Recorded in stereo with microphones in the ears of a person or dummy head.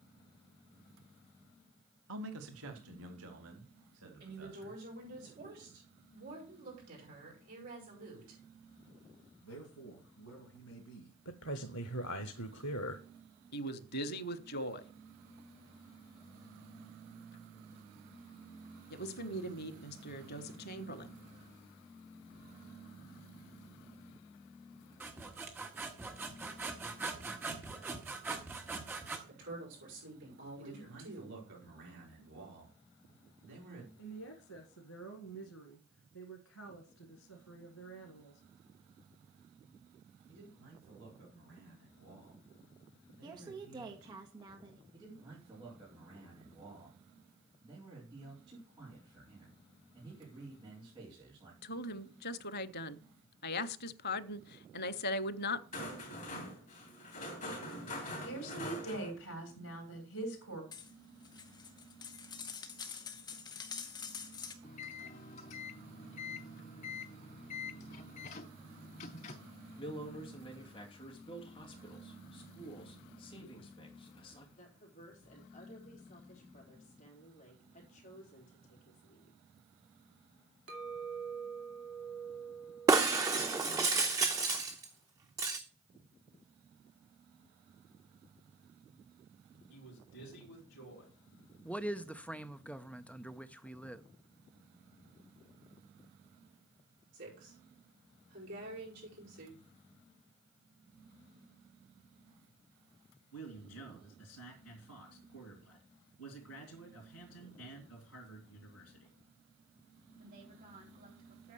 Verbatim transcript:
I'll make a suggestion, young gentleman, said the Any professor. Any of the doors or windows forced? Warden looked at her, irresolute. Therefore, whoever he may be. But presently her eyes grew clearer. He was dizzy with joy. It was for me to meet Mister Joseph Chamberlain. The turtles were sleeping all winter, too. He didn't like the look of Moran and Wall. They were in... In the excess of their own misery, they were callous to the suffering of their animals. He didn't like the look of Moran and Wall. Scarcely a day passed now that... He didn't like the look of Moran and Wall. They were a deal too quiet for him, and he could read men's faces like... I told him just what I'd done. I asked his pardon, and I said I would not... Scarcely a day passed now that his corpse... Mill owners and manufacturers built hospitals, schools, savings banks, aside... That perverse and utterly selfish brother, Stanley Lake, had chosen to take his leave. He was dizzy with joy. What is the frame of government under which we live? Six. Hungarian chicken soup. William Jones, the Sack and Fox quarterback, was a graduate of Hampton and of Harvard University. When they were gone,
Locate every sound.
2.1 s a man speaking: 70° right (ahead or behind), 0.5 m; by 4.8 s 85° right, 3 m
4.2 s a woman speaking: 60° right (ahead or behind), 6 m
6.1 s a woman speaking: 50° right (ahead or behind), 5.5 m
9.4 s a man speaking: 85° left, 2 m
11.2 s a man speaking: 60° left (ahead or behind), 0.6 m
13.5 s a man speaking: 60° left (ahead or behind), 0.7 m
18.9 s a woman speaking: 60° left (ahead or behind), 1.2 m
25.0 s sawing: 10° right (ahead or behind), 1.3 m
29.3 s a woman speaking: 65° right (ahead or behind), 5.5 m
30.6 s a man speaking: 70° right (ahead or behind), 4 m
34.0 s a woman speaking: 75° left (ahead or behind), 1.5 m
40.3 s a man speaking: 85° right, 4 m
43.2 s a woman speaking: 25° right (ahead or behind), 1.6 m
44.9 s a man speaking: 30° right (ahead or behind), 4 m
51.6 s a woman speaking: 60° left (ahead or behind), 0.5 m
55.7 s a rattle: 45° left (ahead or behind), 3 m
58.2 s a woman speaking: 80° left, 3 m
60.7 s cutlery clinking: 20° left (ahead or behind), 0.8 m
64.6 s a microwave: 35° left (ahead or behind), 0.5 m
69.8 s a man speaking: 30° left (ahead or behind), 2.5 m
74.5 s a woman speaking: 45° left (ahead or behind), 3.5 m
80.7 s a clink: 60° right (ahead or behind), 1.7 m
82.9 s breaking glass: 15° right (ahead or behind), 0.6 m
89.7 s a man speaking: 65° left (ahead or behind), 2.5 m
91.7 s a man speaking: 10° left (ahead or behind), 0.7 m
97.1 s a woman speaking: 60° right (ahead or behind), 5.5 m
103.3 s a man speaking: 85° left, 2.5 m
110.2 s a woman speaking: 45° right (ahead or behind), 3.5 m